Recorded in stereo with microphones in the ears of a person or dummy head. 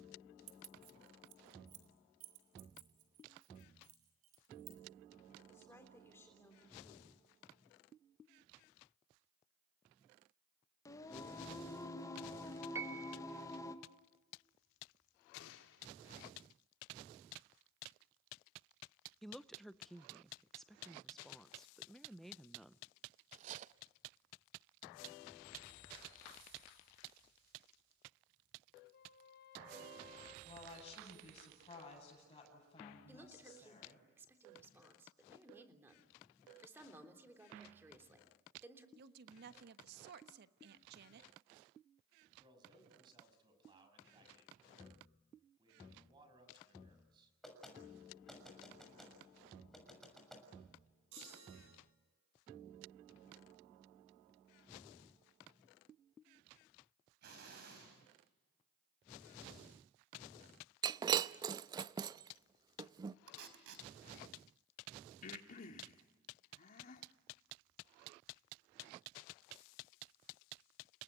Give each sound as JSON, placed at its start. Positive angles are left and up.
{"t": 0.5, "sound": "keys jangling", "side_deg": -90, "distance_m": 1.8}
{"t": 5.5, "sound": "a woman speaking", "side_deg": 10, "distance_m": 4.0}
{"t": 10.8, "sound": "singing", "side_deg": 20, "distance_m": 1.6}
{"t": 12.8, "sound": "a piano", "side_deg": -15, "distance_m": 0.6}
{"t": 15.3, "sound": "an explosion", "side_deg": 70, "distance_m": 1.4}
{"t": 19.2, "sound": "a woman speaking", "side_deg": 0, "distance_m": 0.6}
{"t": 23.3, "sound": "cutlery clinking", "side_deg": -45, "distance_m": 0.6}
{"t": 28.9, "sound": "a flute", "side_deg": 65, "distance_m": 4.5}
{"t": 30.4, "sound": "a woman speaking", "side_deg": 30, "distance_m": 8.5}
{"t": 33.1, "sound": "a woman speaking", "side_deg": -15, "distance_m": 3.5}
{"t": 39.0, "sound": "a woman speaking", "side_deg": -65, "distance_m": 1.2}
{"t": 42.4, "sound": "a man speaking", "side_deg": -25, "distance_m": 6.5}
{"t": 47.4, "sound": "knocking", "side_deg": 5, "distance_m": 6.5}
{"t": 51.1, "sound": "a chime", "side_deg": -65, "distance_m": 9.0}
{"t": 57.2, "sound": "an explosion", "side_deg": -55, "distance_m": 5.5}
{"t": 60.8, "sound": "breaking glass", "side_deg": -25, "distance_m": 0.5}
{"t": 63.3, "sound": "tape being pulled", "side_deg": -80, "distance_m": 3.5}
{"t": 65.2, "sound": "breathing", "side_deg": 45, "distance_m": 1.7}